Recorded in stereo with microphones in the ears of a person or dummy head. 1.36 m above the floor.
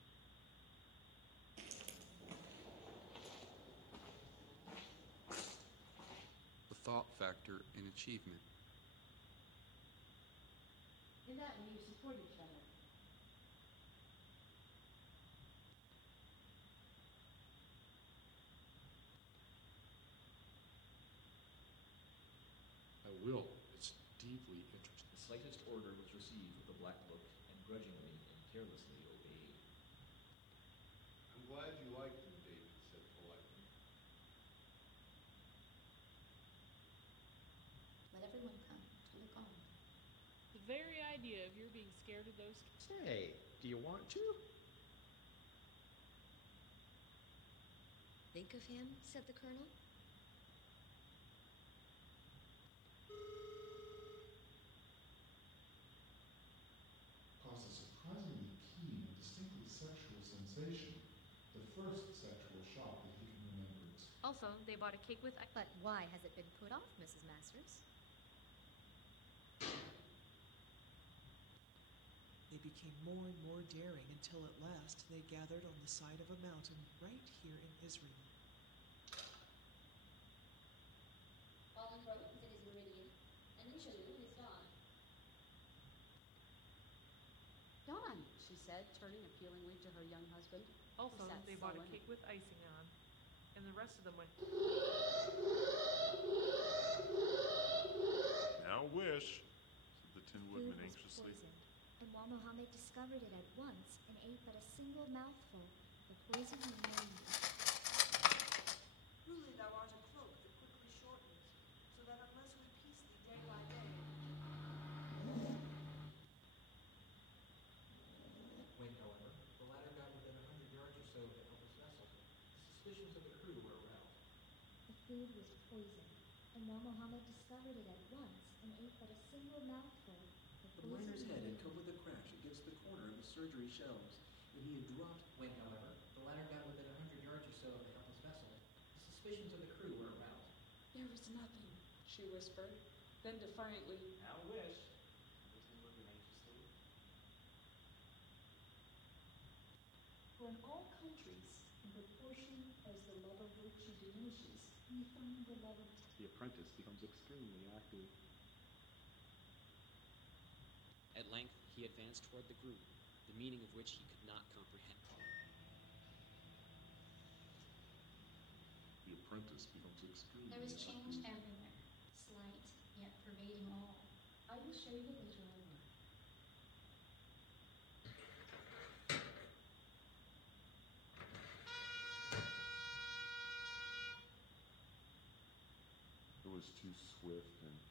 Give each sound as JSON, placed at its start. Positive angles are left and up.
{"t": 1.6, "sound": "footsteps", "side_deg": -40, "distance_m": 2.0}
{"t": 6.7, "sound": "a man speaking", "side_deg": -75, "distance_m": 0.5}
{"t": 11.3, "sound": "a woman speaking", "side_deg": 35, "distance_m": 3.5}
{"t": 23.0, "sound": "a man speaking", "side_deg": -85, "distance_m": 1.1}
{"t": 25.1, "sound": "a man speaking", "side_deg": 65, "distance_m": 1.9}
{"t": 31.3, "sound": "a man speaking", "side_deg": 5, "distance_m": 7.0}
{"t": 38.1, "sound": "a woman speaking", "side_deg": -85, "distance_m": 2.5}
{"t": 40.5, "sound": "a woman speaking", "side_deg": -35, "distance_m": 0.7}
{"t": 42.8, "sound": "a man speaking", "side_deg": 60, "distance_m": 0.7}
{"t": 48.3, "sound": "a woman speaking", "side_deg": 50, "distance_m": 0.7}
{"t": 53.1, "sound": "a phone ringing", "side_deg": 10, "distance_m": 8.0}
{"t": 57.4, "sound": "a man speaking", "side_deg": -45, "distance_m": 8.0}
{"t": 64.2, "sound": "a woman speaking", "side_deg": 75, "distance_m": 0.8}
{"t": 65.5, "sound": "a woman speaking", "side_deg": -50, "distance_m": 0.7}
{"t": 69.6, "sound": "a gunshot", "side_deg": 40, "distance_m": 8.5}
{"t": 72.5, "sound": "a woman speaking", "side_deg": -80, "distance_m": 1.1}
{"t": 79.1, "sound": "crushing", "side_deg": -80, "distance_m": 9.0}
{"t": 81.8, "sound": "a woman speaking", "side_deg": 30, "distance_m": 7.0}
{"t": 87.9, "sound": "a woman speaking", "side_deg": 20, "distance_m": 1.3}
{"t": 91.0, "sound": "a woman speaking", "side_deg": -55, "distance_m": 1.1}
{"t": 94.4, "sound": "an alarm", "side_deg": -25, "distance_m": 6.0}
{"t": 98.6, "sound": "a man speaking", "side_deg": 75, "distance_m": 0.8}
{"t": 100.3, "sound": "a woman speaking", "side_deg": -80, "distance_m": 1.0}
{"t": 106.3, "sound": "cutlery clinking", "side_deg": 70, "distance_m": 1.2}
{"t": 109.3, "sound": "a woman speaking", "side_deg": 65, "distance_m": 3.0}
{"t": 113.3, "sound": "a microwave", "side_deg": 15, "distance_m": 2.0}
{"t": 115.1, "sound": "a zipper", "side_deg": 50, "distance_m": 2.5}
{"t": 118.8, "sound": "a man speaking", "side_deg": 80, "distance_m": 7.0}
{"t": 124.9, "sound": "a woman speaking", "side_deg": 20, "distance_m": 2.5}
{"t": 130.8, "sound": "a man speaking", "side_deg": 85, "distance_m": 4.0}
{"t": 135.4, "sound": "a man speaking", "side_deg": -80, "distance_m": 8.5}
{"t": 140.9, "sound": "a woman speaking", "side_deg": 20, "distance_m": 2.5}
{"t": 144.2, "sound": "a man speaking", "side_deg": 15, "distance_m": 8.0}
{"t": 150.4, "sound": "a woman speaking", "side_deg": 15, "distance_m": 6.0}
{"t": 156.2, "sound": "a man speaking", "side_deg": -5, "distance_m": 1.0}
{"t": 161.1, "sound": "a man speaking", "side_deg": -35, "distance_m": 0.8}
{"t": 165.0, "sound": "a microwave", "side_deg": 55, "distance_m": 8.5}
{"t": 169.1, "sound": "a man speaking", "side_deg": -80, "distance_m": 1.6}
{"t": 170.5, "sound": "a woman speaking", "side_deg": 0, "distance_m": 8.5}
{"t": 174.5, "sound": "a woman speaking", "side_deg": -10, "distance_m": 7.5}
{"t": 178.1, "sound": "a cupboard door", "side_deg": 75, "distance_m": 0.6}
{"t": 181.7, "sound": "a trumpet", "side_deg": 0, "distance_m": 5.0}
{"t": 186.4, "sound": "a man speaking", "side_deg": 25, "distance_m": 0.6}